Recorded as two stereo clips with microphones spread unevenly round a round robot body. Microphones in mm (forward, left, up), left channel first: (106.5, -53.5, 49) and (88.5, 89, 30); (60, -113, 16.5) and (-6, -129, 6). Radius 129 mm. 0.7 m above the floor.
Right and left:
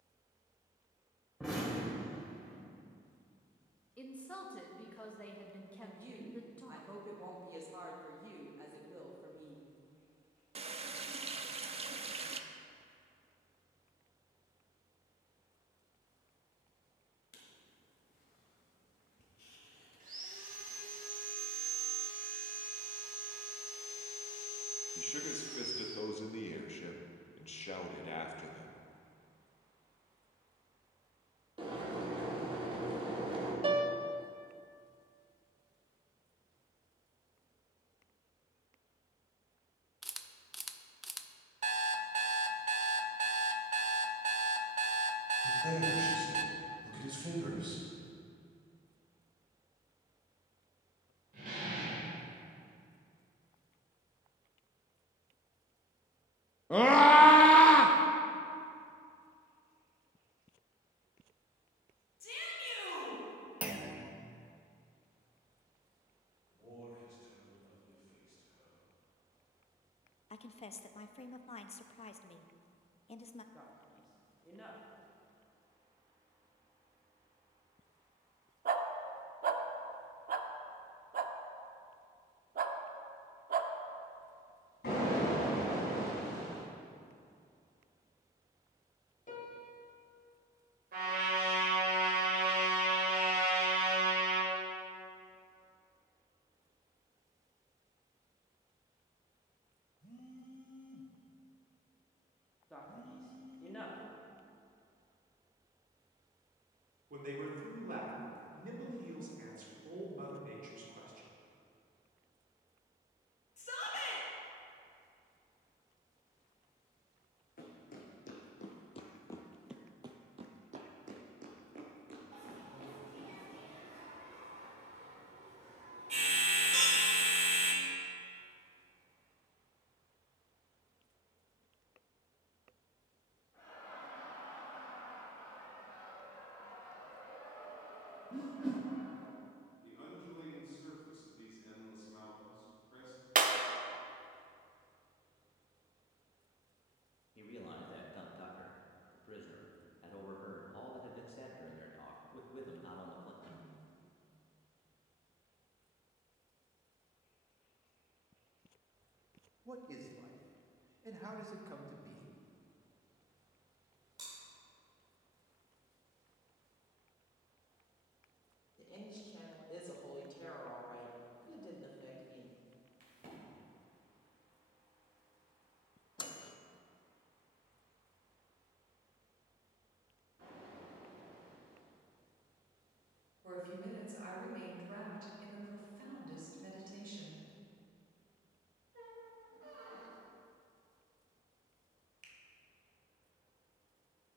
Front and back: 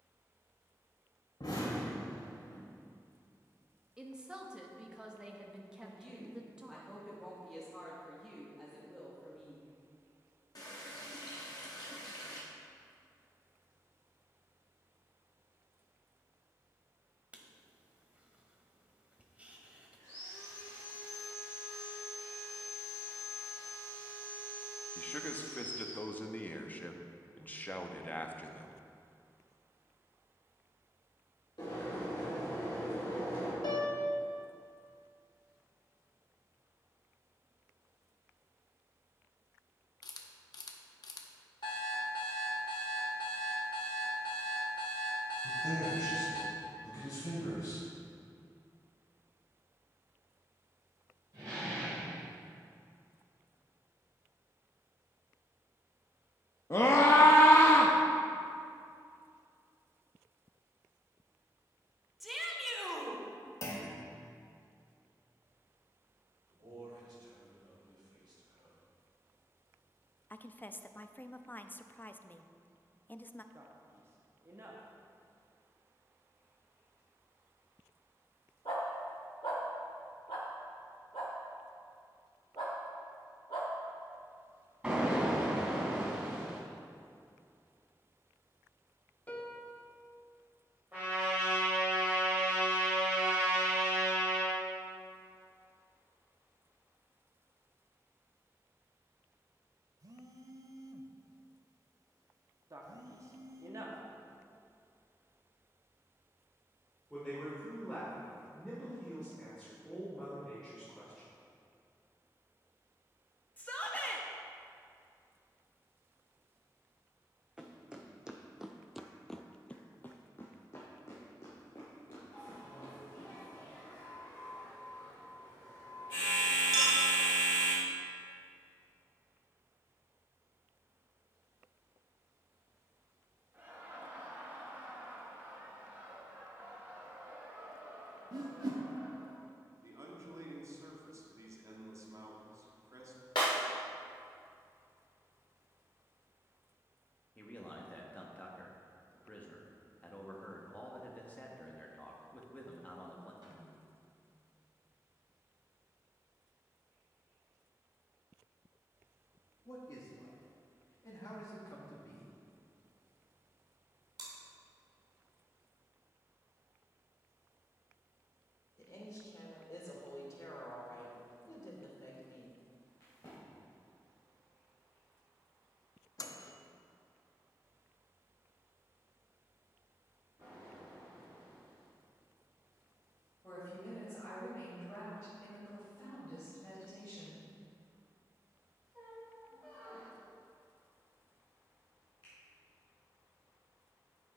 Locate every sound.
1.4 s an explosion: 10° left, 3 m
4.0 s a woman speaking: 165° right, 0.8 m
5.8 s a woman speaking: 120° left, 1.1 m
10.6 s a running tap: 60° left, 0.6 m
17.3 s writing: 90° right, 1.4 m
20.0 s sawing: 75° left, 1.9 m
24.9 s a man speaking: 55° right, 0.9 m
31.6 s boiling: 50° left, 2 m
33.6 s a piano: 50° left, 0.9 m
40.0 s a camera shutter: 15° left, 0.7 m
41.6 s an alarm clock: 55° left, 0.6 m
45.4 s a man speaking: 40° left, 3.5 m
51.3 s a door slam: 135° left, 2 m
56.7 s a scream: 5° left, 0.6 m
62.2 s a shout: 80° right, 2.0 m
63.6 s a clunk: 35° left, 1.1 m
66.5 s a man speaking: 175° left, 3 m
70.3 s a woman speaking: 50° right, 0.5 m
73.5 s a man speaking: straight behind, 0.8 m
78.7 s a dog barking: 70° left, 0.6 m
84.8 s an explosion: 95° right, 3.5 m
89.3 s a piano: 55° right, 1.6 m
90.9 s a trumpet: 115° left, 3 m
100.0 s a phone buzzing: 135° right, 0.7 m
102.7 s a man speaking: 175° right, 1.2 m
107.1 s a man speaking: 100° left, 1.9 m
113.6 s a shout: 55° right, 0.9 m
117.6 s footsteps: 90° right, 2 m; by 123.3 s 75° left, 3.5 m
122.3 s a bell: 60° left, 2.0 m
126.7 s a clink: 175° right, 1.0 m
133.5 s laughter: 150° right, 1.1 m
138.3 s a whoosh: 175° right, 0.8 m
139.8 s a man speaking: 140° right, 1.6 m
143.3 s breaking glass: 70° left, 0.9 m
147.3 s a man speaking: 55° right, 1.1 m
153.4 s a snare drum: 155° right, 3.5 m
159.7 s a man speaking: 50° left, 1.3 m
164.2 s chewing: 170° left, 1.4 m
168.8 s a woman speaking: 20° right, 2.5 m
173.0 s a crack: 75° left, 3 m
176.2 s a microwave: 20° right, 0.7 m
180.4 s an explosion: 120° left, 3 m
183.4 s a woman speaking: 85° left, 3 m
188.9 s a squeak: 110° left, 1.4 m
192.2 s a finger snap: 75° left, 1.6 m